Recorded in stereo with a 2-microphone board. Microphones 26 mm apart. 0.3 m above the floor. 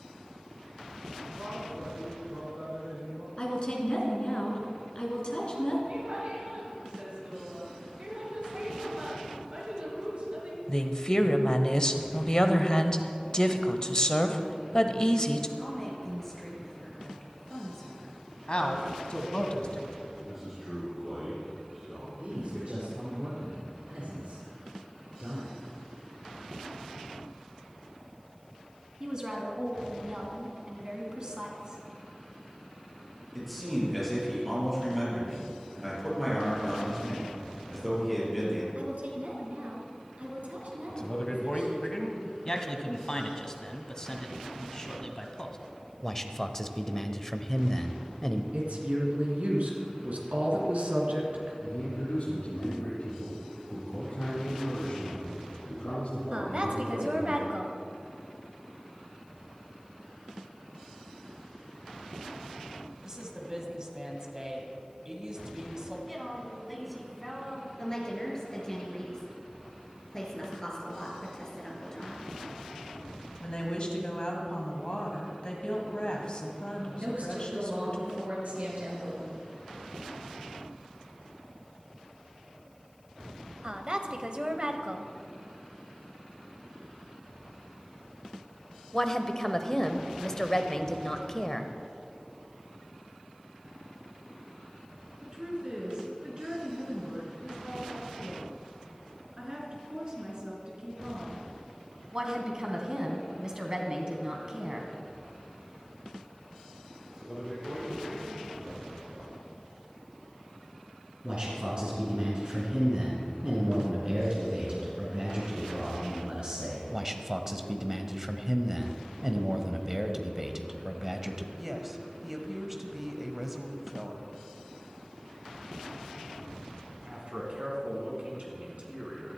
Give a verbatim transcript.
I will take nothing out. I will touch nothing. The inferior man is, on the other hand, difficult to serve, but easy to out to a protest. This is true of life. So. These are just unworking peasants. Done. He was rather old and young and very precise. It seemed as if he almost remembered me, and I put my arm around his neck, as though he had been there. I will take nothing now. I will touch nothing. Another good point, Brigham? He actually couldn't find it just then, but sent it shortly by post. Why should foxes be demanded from him then? Any its yearly use was all that was subject, and he introduced it to many great people who called time and generation to crowds of. Well, that's because you're radical. This is the businessman's day. It used to be so. You know, lazy fellow. The Londoners, the Jenny Reeves. Place must cost a lot, protested Uncle John. When they wished to go out upon the water, they built rafts in front of the precious long before the stamped envelope. Ah, that's because you're a radical. What had become of him, Mister Redmayne did not care. The truth is, the journey heavenward is all uphill. I have to force myself to keep on. What had become of him, Mister Redmayne did not care. Why should foxes be demanded from him then, any more than a bear to be baited or a badger to be brought, let us say? Why should foxes be demanded from him then, any more than a bear to be baited or a badger to... Yes, he appears to be a resolute fellow. After a careful look into the interior,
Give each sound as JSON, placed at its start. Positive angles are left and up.
{"t": 1.2, "sound": "a woman speaking", "side_deg": -65, "distance_m": 2.5}
{"t": 3.4, "sound": "a woman speaking", "side_deg": 45, "distance_m": 3.5}
{"t": 5.9, "sound": "a woman speaking", "side_deg": -50, "distance_m": 6.0}
{"t": 10.7, "sound": "a woman speaking", "side_deg": 30, "distance_m": 1.0}
{"t": 15.6, "sound": "a woman speaking", "side_deg": 20, "distance_m": 4.5}
{"t": 18.5, "sound": "a man speaking", "side_deg": 40, "distance_m": 1.7}
{"t": 20.3, "sound": "a man speaking", "side_deg": -10, "distance_m": 4.0}
{"t": 22.2, "sound": "a man speaking", "side_deg": -60, "distance_m": 5.0}
{"t": 29.0, "sound": "a woman speaking", "side_deg": -35, "distance_m": 3.0}
{"t": 33.4, "sound": "a man speaking", "side_deg": 0, "distance_m": 6.0}
{"t": 38.8, "sound": "a woman speaking", "side_deg": -75, "distance_m": 3.5}
{"t": 40.9, "sound": "a man speaking", "side_deg": 30, "distance_m": 1.8}
{"t": 42.5, "sound": "a man speaking", "side_deg": 25, "distance_m": 1.7}
{"t": 46.0, "sound": "a man speaking", "side_deg": 20, "distance_m": 0.9}
{"t": 48.5, "sound": "a woman speaking", "side_deg": -55, "distance_m": 3.0}
{"t": 51.6, "sound": "a man speaking", "side_deg": 60, "distance_m": 5.0}
{"t": 56.3, "sound": "a woman speaking", "side_deg": -45, "distance_m": 1.3}
{"t": 63.0, "sound": "a woman speaking", "side_deg": -25, "distance_m": 2.0}
{"t": 66.1, "sound": "a woman speaking", "side_deg": 0, "distance_m": 3.0}
{"t": 67.8, "sound": "a woman speaking", "side_deg": 30, "distance_m": 4.5}
{"t": 73.4, "sound": "a woman speaking", "side_deg": 45, "distance_m": 2.5}
{"t": 77.0, "sound": "a woman speaking", "side_deg": -60, "distance_m": 5.5}
{"t": 83.6, "sound": "a woman speaking", "side_deg": -40, "distance_m": 1.2}
{"t": 88.9, "sound": "a woman speaking", "side_deg": 25, "distance_m": 1.0}
{"t": 95.2, "sound": "a woman speaking", "side_deg": -35, "distance_m": 4.0}
{"t": 102.1, "sound": "a woman speaking", "side_deg": -35, "distance_m": 2.5}
{"t": 107.1, "sound": "a man speaking", "side_deg": -20, "distance_m": 6.0}
{"t": 111.2, "sound": "a man speaking", "side_deg": -30, "distance_m": 3.5}
{"t": 116.9, "sound": "a man speaking", "side_deg": -15, "distance_m": 1.2}
{"t": 121.6, "sound": "a woman speaking", "side_deg": -10, "distance_m": 1.3}
{"t": 127.0, "sound": "a man speaking", "side_deg": -50, "distance_m": 3.5}